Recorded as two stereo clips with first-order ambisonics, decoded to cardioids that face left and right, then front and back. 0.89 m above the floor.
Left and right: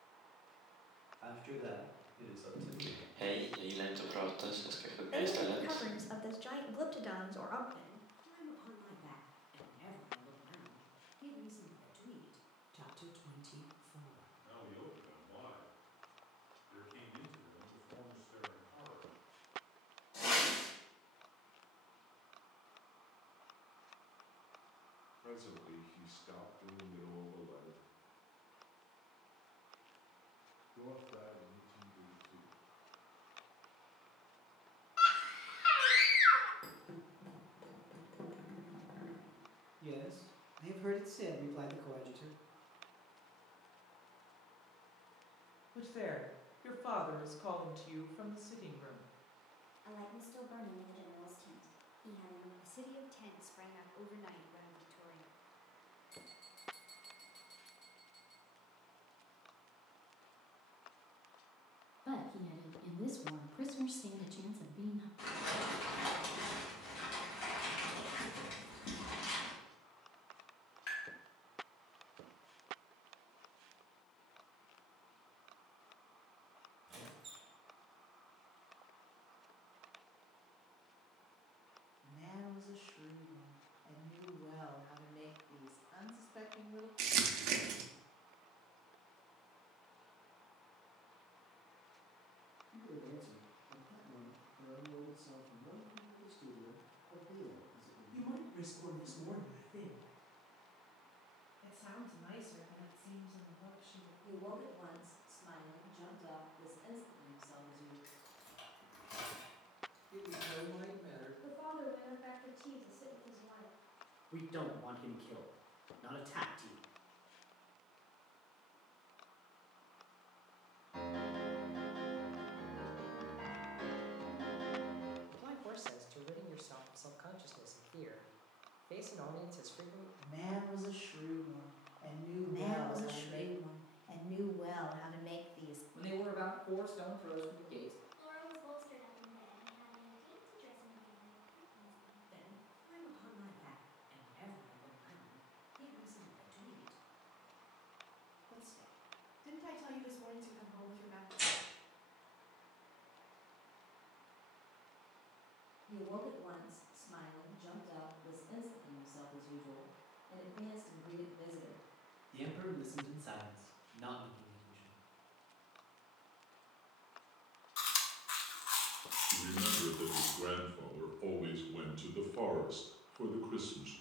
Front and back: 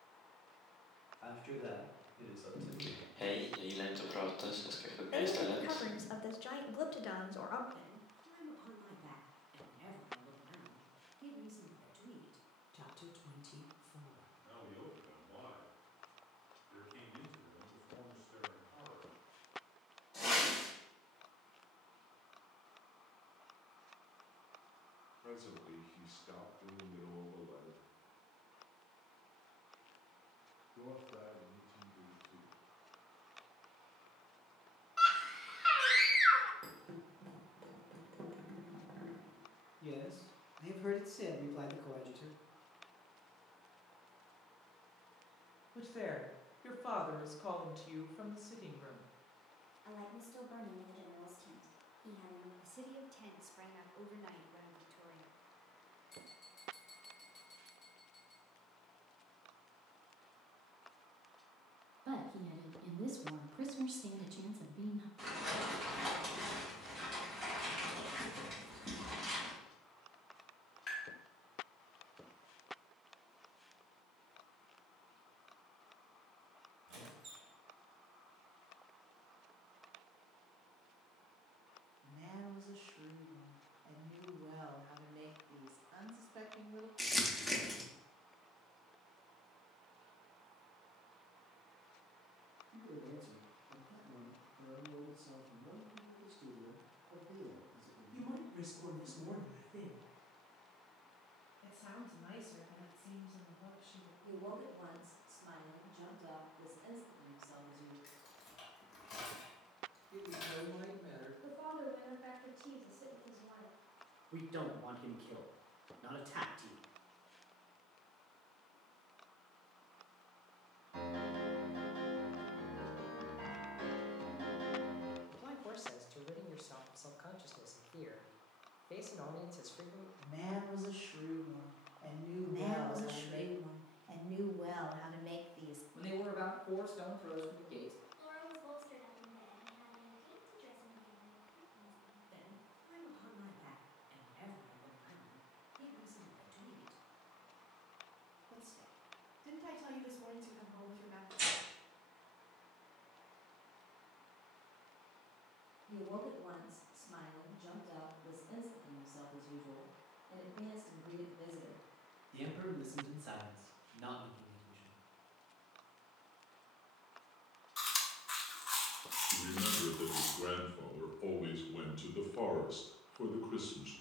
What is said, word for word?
Hej, jag gillar inte att prata så jag ska sjunga istället. They make coverings of those giant glyptodons or umpmen. Climb upon my back and never look round. Give me something to eat. Chapter twenty-four. Now we open them wide. There came into them the form staring hard. Presently he stopped in the middle of a letter. Go outside and eat some good food. Yes, I have heard it said, replied the coadjutor. But there, your father is calling to you from the sitting room. A light was still burning in the general's tent. He had a city of tents sprang up overnight around Victoria. But, he added, in this war, prisoners stand a chance of being... Man was a shrewd one, and knew well how to make these unsuspecting little... Good answer. At that moment, there unrolled itself from one end of the studio, a bill, as it were. You might risk one this morning, I think. It sounds nicer than it seems in the book. She He woke at once, smiling, jumped up, was instantly himself as usual. It was no light matter. The father went up back for tea to sit with his wife. We don't want him killed. Not attacked, even. Says to ridding yourself of self-consciousness and fear. Face an audience as frequently. Man was a shrewd one, and knew Man well was a shrewd one, and knew well how to make these. When they were about four stone throws from the gate, Laura was bolstered up in bed and had a dainty dressing room. Then climb upon my back, and whenever I look round, give me something to eat. But stay. Didn't I tell you this morning to come home with your back? He awoke at once, smiling, jumped up, was instantly himself as usual, and advanced and greeted the visitor. The emperor listened in silence, not looking unusual. Remember that his grandfather always went to the forest for the Christmas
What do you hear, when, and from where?
1.2 s a man speaking: 75° right, 1.0 m
2.5 s singing: 70° right, 0.8 m
5.1 s a woman speaking: 15° left, 0.5 m
7.7 s a woman speaking: 135° left, 1.4 m
12.7 s a woman speaking: straight ahead, 0.5 m
14.4 s a man speaking: 115° left, 1.4 m
20.1 s a whoosh: 85° left, 1.9 m
25.2 s a man speaking: 55° left, 0.8 m
30.7 s a man speaking: 45° left, 1.5 m
35.0 s a scream: 95° left, 0.5 m
36.6 s a thud: 135° left, 0.6 m
39.8 s a man speaking: 55° right, 0.6 m
45.8 s a woman speaking: 65° left, 0.6 m
49.8 s a woman speaking: 85° left, 1.7 m
52.6 s a woman speaking: 125° left, 0.6 m
56.1 s tapping: 60° left, 1.7 m
62.0 s a woman speaking: 150° left, 0.9 m
65.2 s crumpling: 110° left, 1.5 m
70.9 s tapping: 70° left, 1.8 m
76.9 s a squeak: 160° right, 1.1 m
82.0 s a woman speaking: 170° left, 0.7 m
87.0 s crumpling: 95° right, 0.5 m
92.7 s a man speaking: 175° left, 1.0 m
98.1 s a woman speaking: 120° left, 1.1 m
101.6 s a woman speaking: 40° left, 0.9 m
104.2 s a woman speaking: 160° left, 1.6 m
108.0 s keys jangling: 65° left, 1.3 m
110.1 s a woman speaking: 150° right, 1.0 m
111.4 s a woman speaking: 155° right, 1.1 m
114.3 s a man speaking: 155° left, 1.3 m
120.9 s a piano: straight behind, 1.5 m
125.3 s a man speaking: 70° right, 0.6 m
130.2 s a woman speaking: 90° left, 1.0 m
132.4 s a woman speaking: 125° left, 0.6 m
135.9 s a man speaking: 50° left, 1.7 m
138.2 s a woman speaking: 70° left, 1.9 m
142.3 s a woman speaking: 175° right, 1.5 m
148.5 s a woman speaking: 145° left, 1.7 m
151.3 s tearing paper: straight behind, 1.2 m
155.9 s a woman speaking: 115° left, 1.0 m
162.3 s a man speaking: 150° right, 1.0 m
167.8 s chewing: 75° left, 0.5 m
169.3 s a man speaking: 60° right, 0.7 m